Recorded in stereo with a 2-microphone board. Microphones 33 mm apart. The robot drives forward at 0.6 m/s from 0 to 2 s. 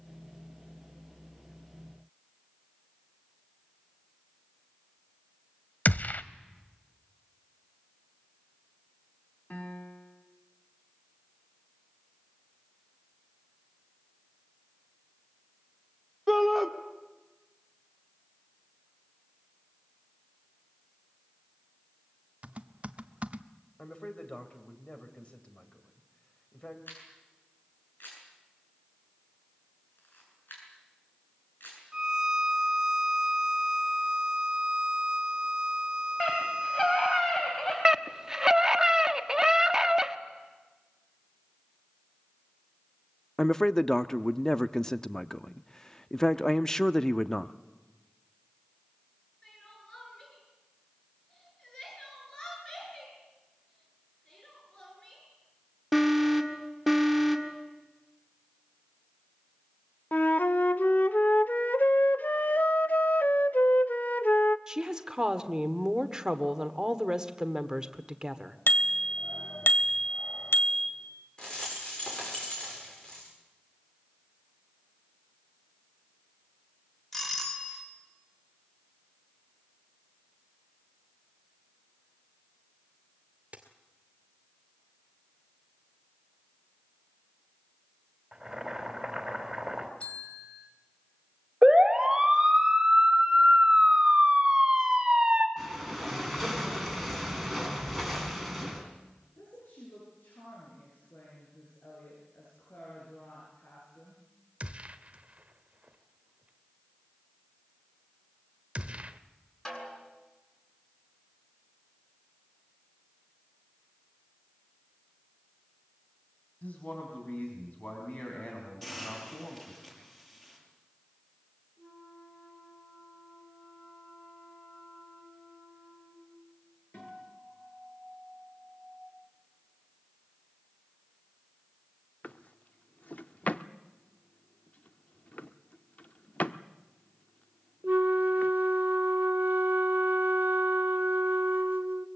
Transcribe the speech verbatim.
I'm afraid the doctor would never consent to my going. In fact... I'm afraid the doctor would never consent to my going. In fact, I am sure that he would not. She has caused me more trouble than all the rest of the members put together. Exclaimed Miss Elliot as Clara Durant passed them. This is one of the reasons why mere animals cannot form such a thing.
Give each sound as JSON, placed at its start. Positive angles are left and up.
{"t": 5.8, "sound": "a gunshot", "side_deg": 60, "distance_m": 0.8}
{"t": 9.5, "sound": "a piano", "side_deg": 50, "distance_m": 2.5}
{"t": 16.3, "sound": "a shout", "side_deg": -5, "distance_m": 1.5}
{"t": 22.4, "sound": "typing on a keyboard", "side_deg": -45, "distance_m": 0.8}
{"t": 23.8, "sound": "a man speaking", "side_deg": 35, "distance_m": 3.0}
{"t": 26.9, "sound": "a camera shutter", "side_deg": 80, "distance_m": 8.0}
{"t": 31.9, "sound": "a violin", "side_deg": -25, "distance_m": 1.1}
{"t": 36.2, "sound": "a scream", "side_deg": 20, "distance_m": 3.5}
{"t": 37.9, "sound": "a scream", "side_deg": -20, "distance_m": 0.9}
{"t": 43.4, "sound": "a man speaking", "side_deg": 15, "distance_m": 0.6}
{"t": 49.4, "sound": "crying", "side_deg": 30, "distance_m": 9.0}
{"t": 55.9, "sound": "an alarm", "side_deg": -5, "distance_m": 1.5}
{"t": 60.1, "sound": "a flute", "side_deg": 60, "distance_m": 0.7}
{"t": 64.7, "sound": "a woman speaking", "side_deg": -20, "distance_m": 1.5}
{"t": 68.7, "sound": "a bicycle bell", "side_deg": 75, "distance_m": 2.0}
{"t": 71.4, "sound": "a rattle", "side_deg": 25, "distance_m": 8.5}
{"t": 77.1, "sound": "a doorbell", "side_deg": 10, "distance_m": 3.5}
{"t": 83.5, "sound": "a dropped coin", "side_deg": -40, "distance_m": 2.0}
{"t": 88.3, "sound": "boiling", "side_deg": -15, "distance_m": 3.5}
{"t": 90.0, "sound": "a bell", "side_deg": 35, "distance_m": 3.5}
{"t": 91.6, "sound": "a siren", "side_deg": -15, "distance_m": 3.0}
{"t": 95.6, "sound": "breathing", "side_deg": 5, "distance_m": 4.5}
{"t": 99.4, "sound": "a woman speaking", "side_deg": 75, "distance_m": 8.5}
{"t": 104.6, "sound": "a gunshot", "side_deg": -40, "distance_m": 1.1}
{"t": 109.7, "sound": "a snare drum", "side_deg": 15, "distance_m": 7.5}
{"t": 116.6, "sound": "a man speaking", "side_deg": 45, "distance_m": 4.5}
{"t": 118.8, "sound": "a hiss", "side_deg": 10, "distance_m": 6.5}
{"t": 121.8, "sound": "a flute", "side_deg": 25, "distance_m": 7.5}
{"t": 126.9, "sound": "a guitar", "side_deg": 55, "distance_m": 9.5}
{"t": 132.2, "sound": "a drawer", "side_deg": 50, "distance_m": 0.6}
{"t": 137.8, "sound": "a flute", "side_deg": -75, "distance_m": 0.7}